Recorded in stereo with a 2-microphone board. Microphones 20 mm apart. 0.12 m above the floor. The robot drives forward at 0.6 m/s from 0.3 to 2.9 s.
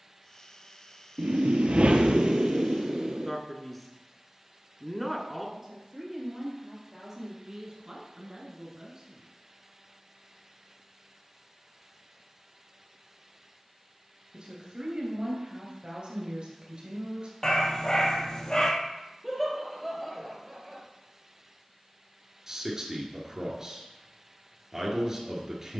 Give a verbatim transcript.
Properties. Not all. Took three and one half thousand and he is quite a manageable person. It took three and one half thousand years of continual sixty across. Idols of the king.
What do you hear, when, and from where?
1.2 s a whoosh: 60° right (ahead or behind), 0.8 m; by 3.3 s 45° right (ahead or behind), 1.0 m
3.2 s a man speaking: centre (ahead or behind), 1.1 m
5.6 s a woman speaking: 20° right (ahead or behind), 3 m
7.5 s a man speaking: 25° right (ahead or behind), 1.5 m
14.3 s a woman speaking: 45° right (ahead or behind), 2.5 m
17.4 s a dog barking: 30° left (ahead or behind), 1.3 m
19.2 s laughter: 5° right (ahead or behind), 2 m
22.5 s a man speaking: 30° right (ahead or behind), 1.9 m